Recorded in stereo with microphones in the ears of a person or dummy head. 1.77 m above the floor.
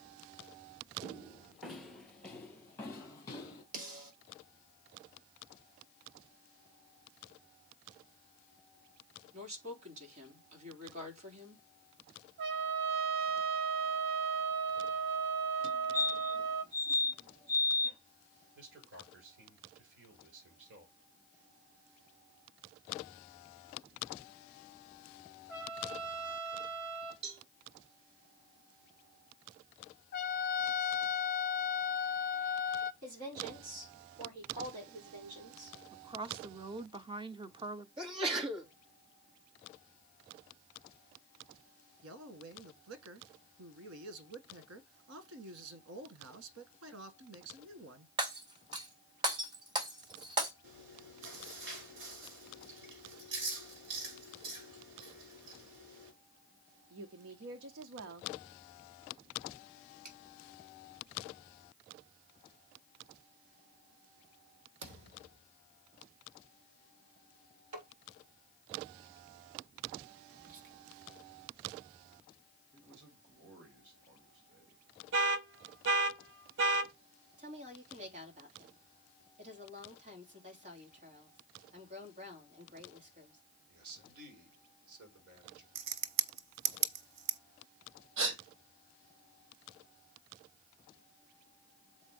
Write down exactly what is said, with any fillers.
Nor spoken to him of your regard for him? Mister Crocker seemed to feel this himself. His vengeance, or he called it his vengeance. Across the road behind her parlor. Yellowwing the flicker, who really is a woodpecker, often uses an old house, but quite often makes a new one. You can meet here just as well. You can make out about him. It is a long time since I saw you, Charles. I'm grown brown and great whiskers. Yes, indeed, said the manager.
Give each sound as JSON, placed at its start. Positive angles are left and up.
{"t": 1.0, "sound": "footsteps", "side_deg": -10, "distance_m": 1.9}
{"t": 3.7, "sound": "a snare drum", "side_deg": -50, "distance_m": 5.5}
{"t": 9.3, "sound": "a woman speaking", "side_deg": -40, "distance_m": 3.5}
{"t": 12.4, "sound": "a trumpet", "side_deg": -60, "distance_m": 1.1}
{"t": 15.6, "sound": "a fire alarm", "side_deg": -70, "distance_m": 4.5}
{"t": 18.6, "sound": "a man speaking", "side_deg": -65, "distance_m": 6.5}
{"t": 25.5, "sound": "a trumpet", "side_deg": -10, "distance_m": 1.8}
{"t": 27.2, "sound": "a cowbell", "side_deg": -65, "distance_m": 2.0}
{"t": 30.1, "sound": "a trumpet", "side_deg": 50, "distance_m": 0.8}
{"t": 33.0, "sound": "a woman speaking", "side_deg": -45, "distance_m": 6.0}
{"t": 35.9, "sound": "a woman speaking", "side_deg": -25, "distance_m": 0.6}
{"t": 38.0, "sound": "a sneeze", "side_deg": -35, "distance_m": 3.5}
{"t": 42.0, "sound": "a man speaking", "side_deg": -85, "distance_m": 1.7}
{"t": 48.2, "sound": "breaking glass", "side_deg": -30, "distance_m": 2.0}
{"t": 50.6, "sound": "chewing", "side_deg": -65, "distance_m": 6.5}
{"t": 56.9, "sound": "a woman speaking", "side_deg": -75, "distance_m": 0.9}
{"t": 60.0, "sound": "a finger snap", "side_deg": -45, "distance_m": 4.0}
{"t": 64.8, "sound": "a thud", "side_deg": -40, "distance_m": 3.0}
{"t": 67.7, "sound": "tapping", "side_deg": -40, "distance_m": 6.0}
{"t": 70.3, "sound": "whispering", "side_deg": -50, "distance_m": 1.6}
{"t": 72.7, "sound": "a man speaking", "side_deg": -60, "distance_m": 3.5}
{"t": 75.1, "sound": "an alarm", "side_deg": -65, "distance_m": 1.1}
{"t": 77.4, "sound": "a woman speaking", "side_deg": -40, "distance_m": 3.5}
{"t": 83.7, "sound": "a man speaking", "side_deg": -55, "distance_m": 4.0}
{"t": 85.8, "sound": "a crack", "side_deg": -65, "distance_m": 1.1}
{"t": 88.2, "sound": "a gasp", "side_deg": -70, "distance_m": 4.5}